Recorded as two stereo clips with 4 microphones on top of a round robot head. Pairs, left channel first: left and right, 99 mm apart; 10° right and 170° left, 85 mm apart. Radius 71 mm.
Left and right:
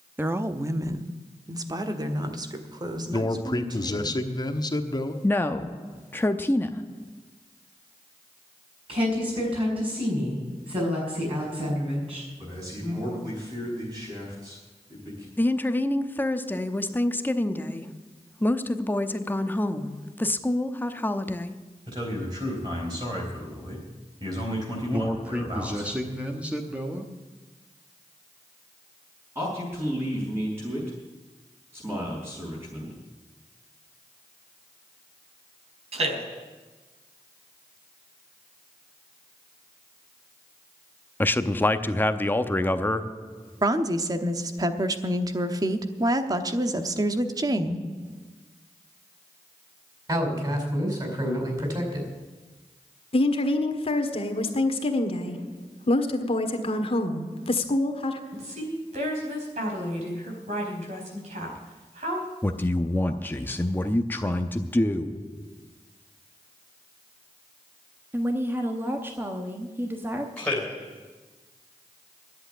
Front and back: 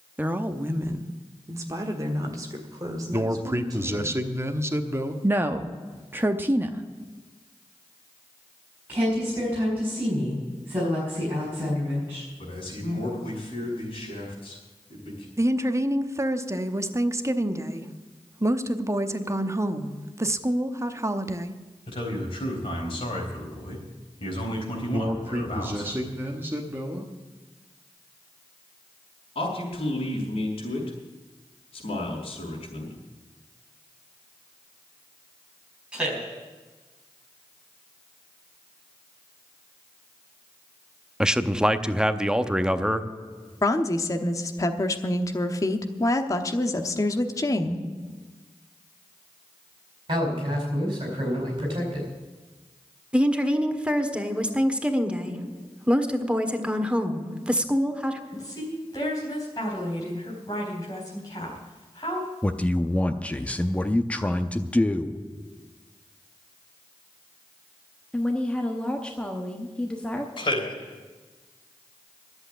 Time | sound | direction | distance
0.2 | a woman speaking | 135° right | 0.7 m
3.1 | a man speaking | 120° left | 1.2 m
5.2 | a woman speaking | 135° left | 0.7 m
8.9 | a woman speaking | 115° right | 5 m
12.4 | a man speaking | 30° right | 5.5 m
15.4 | a woman speaking | 150° left | 0.9 m
21.9 | a man speaking | 35° right | 4 m
24.9 | a man speaking | 155° right | 1.3 m
29.4 | a man speaking | 15° right | 5 m
35.9 | a man speaking | 105° right | 4 m
41.2 | a man speaking | 105° left | 0.7 m
43.6 | a woman speaking | 50° right | 0.9 m
50.1 | a man speaking | 135° right | 5 m
53.1 | a woman speaking | 95° left | 1.6 m
58.3 | a woman speaking | 65° right | 4 m
62.4 | a man speaking | 45° left | 0.6 m
68.1 | a woman speaking | 65° right | 1.2 m
70.4 | a man speaking | 5° left | 3.5 m